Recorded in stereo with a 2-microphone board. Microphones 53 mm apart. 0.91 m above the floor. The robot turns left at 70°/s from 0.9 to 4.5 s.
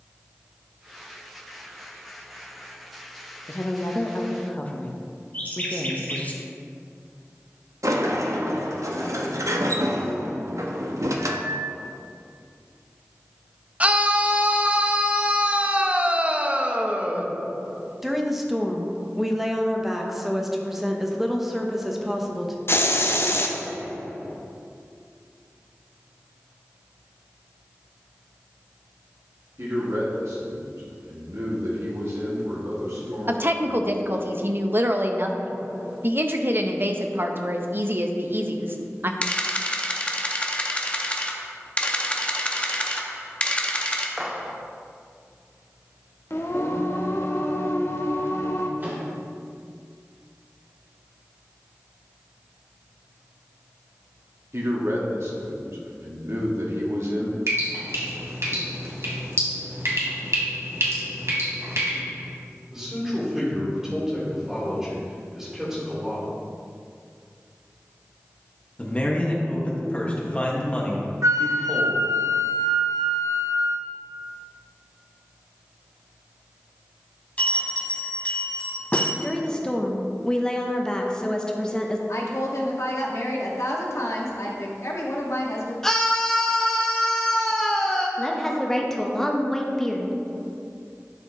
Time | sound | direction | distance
3.5 | a woman speaking | 110° left | 0.8 m
5.3 | a bird | 30° left (ahead or behind) | 1.6 m
7.8 | a sliding door | 75° right (ahead or behind) | 0.7 m
13.8 | a scream | 25° right (ahead or behind) | 0.6 m
18.0 | a woman speaking | centre (ahead or behind) | 0.7 m
22.7 | a hiss | 50° left (ahead or behind) | 0.6 m
29.6 | a man speaking | 65° right (ahead or behind) | 1.7 m
33.3 | a woman speaking | 40° right (ahead or behind) | 0.6 m
39.2 | a camera shutter | 25° left (ahead or behind) | 0.7 m
44.2 | a gunshot | 5° right (ahead or behind) | 0.6 m
46.3 | singing | 50° left (ahead or behind) | 0.6 m
48.8 | a microwave | 40° right (ahead or behind) | 2 m
54.5 | a man speaking | 60° right (ahead or behind) | 1.4 m
57.5 | dripping | 60° right (ahead or behind) | 2.5 m
62.7 | a man speaking | 5° right (ahead or behind) | 2.5 m
68.8 | a man speaking | 25° left (ahead or behind) | 1.3 m
71.2 | a flute | 75° right (ahead or behind) | 0.5 m
77.4 | a bell | 30° left (ahead or behind) | 1.7 m
79.2 | a woman speaking | 15° left (ahead or behind) | 0.6 m
82.1 | a woman speaking | 75° left (ahead or behind) | 1.3 m
85.8 | a scream | 5° left (ahead or behind) | 0.5 m
88.2 | a woman speaking | 5° left (ahead or behind) | 0.8 m